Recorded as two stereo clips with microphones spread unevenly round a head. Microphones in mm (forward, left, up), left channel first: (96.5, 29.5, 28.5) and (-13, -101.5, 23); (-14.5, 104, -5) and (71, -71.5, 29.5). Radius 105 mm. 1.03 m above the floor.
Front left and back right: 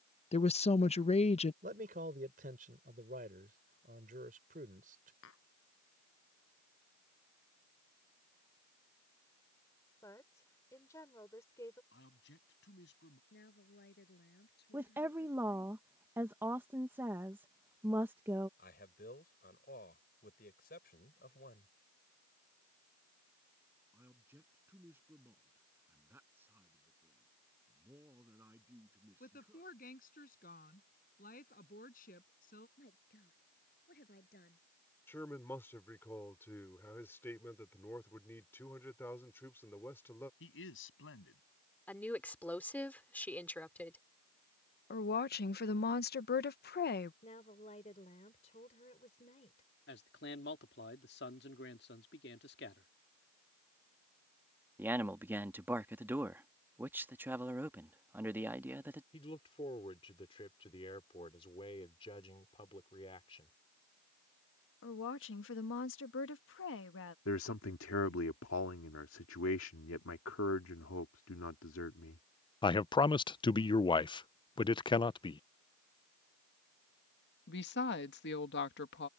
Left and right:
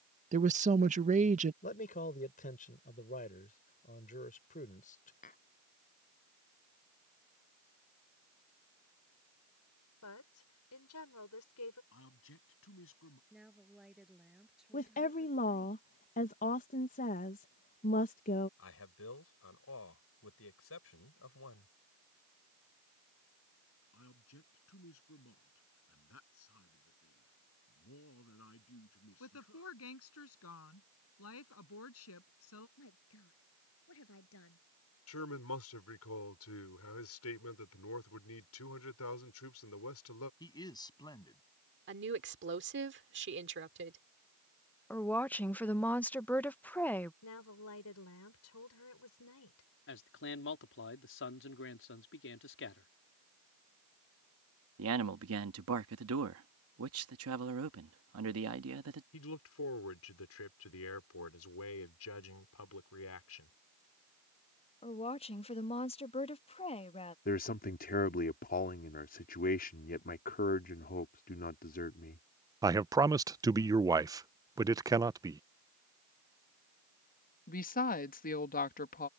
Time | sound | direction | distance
0.3 | a woman speaking | 5° right | ?
1.6 | a man speaking | 175° left | ?
5.2 | tapping | 65° left | ?
10.0 | a woman speaking | 125° left | ?
11.9 | a man speaking | 95° left | ?
13.3 | a woman speaking | 25° left | ?
14.7 | a woman speaking | 155° left | ?
18.6 | a man speaking | 100° left | ?
23.9 | a man speaking | 150° left | ?
29.2 | a woman speaking | 105° left | ?
32.8 | a woman speaking | 100° left | ?
35.1 | a man speaking | 130° left | ?
40.4 | a man speaking | 45° left | ?
41.9 | a woman speaking | 30° right | ?
44.9 | a woman speaking | 45° left | ?
47.2 | a woman speaking | 110° left | ?
49.9 | a man speaking | 90° left | ?
54.8 | a man speaking | 50° right | ?
59.1 | a man speaking | 115° left | ?
64.8 | a woman speaking | 55° left | ?
67.2 | a man speaking | 70° left | ?
72.6 | a man speaking | 10° left | ?
77.5 | a woman speaking | 75° left | ?